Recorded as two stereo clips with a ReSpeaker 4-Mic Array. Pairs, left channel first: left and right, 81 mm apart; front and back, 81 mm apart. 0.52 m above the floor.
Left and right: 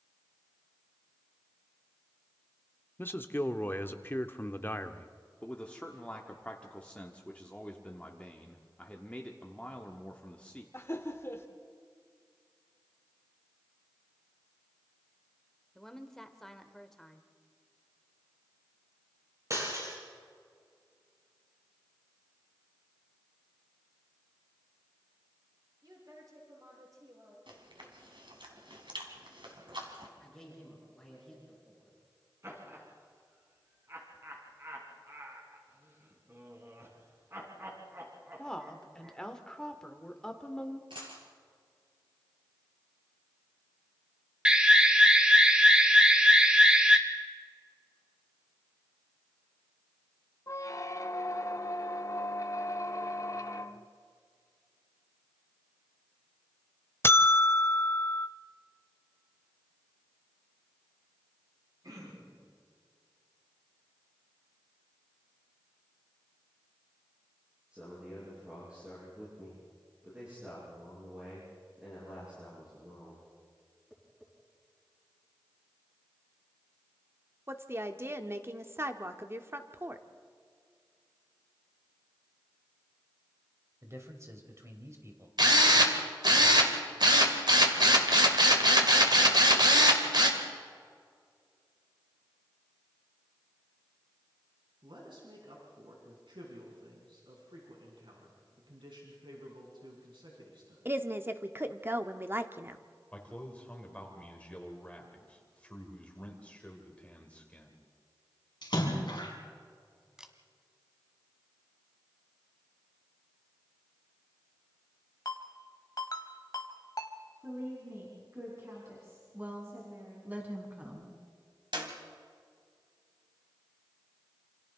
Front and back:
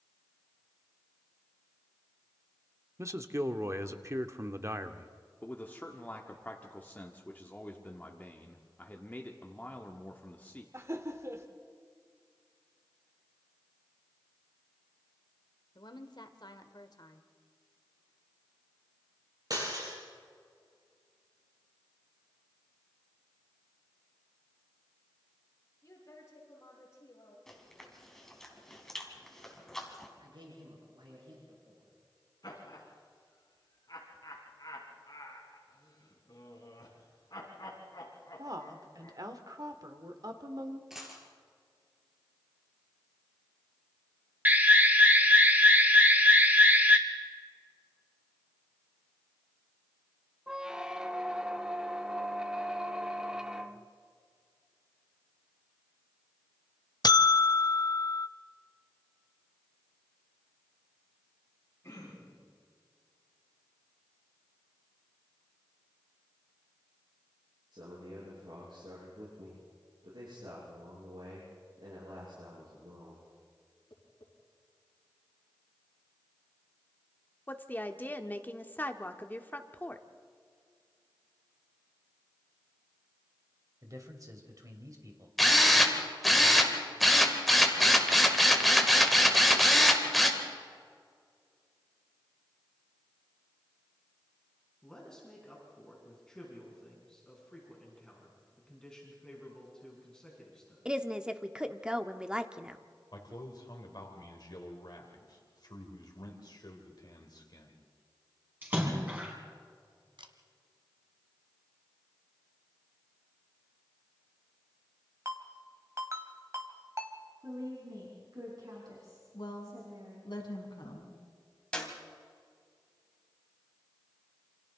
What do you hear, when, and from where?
3.0 s a man speaking: 145° left, 1.0 m
5.4 s a man speaking: 40° left, 1.3 m
10.7 s laughter: 135° left, 1.4 m
15.8 s a woman speaking: 5° left, 1.5 m
19.5 s breaking glass: 140° right, 6.5 m
25.8 s a woman speaking: 50° right, 9.5 m
27.5 s chewing: 85° right, 3.5 m
30.2 s a man speaking: 175° left, 7 m
32.4 s laughter: 35° right, 4.5 m
38.4 s a woman speaking: 170° left, 1.6 m
40.9 s a dropped coin: 95° right, 4 m
44.5 s an alarm: 150° right, 1.7 m
50.5 s a squeak: 105° left, 0.8 m
57.0 s a buzzer: 35° left, 0.5 m
61.8 s throat clearing: 55° right, 10 m
67.7 s a man speaking: 165° right, 8 m
73.9 s tapping: 5° right, 5 m
77.5 s a woman speaking: 50° right, 1.1 m
83.8 s a man speaking: 140° right, 3 m
85.4 s a drill: 90° right, 2 m
94.8 s a man speaking: 80° right, 5 m
100.8 s a woman speaking: 110° right, 0.9 m
103.1 s a man speaking: 20° left, 2.5 m
108.6 s a splash: 115° left, 4.5 m
110.2 s a camera shutter: 170° right, 1.5 m
115.2 s a ringtone: 130° left, 1.7 m
117.4 s a woman speaking: 145° right, 4.5 m
119.3 s a woman speaking: 20° right, 4 m
121.7 s a clap: 75° right, 2.5 m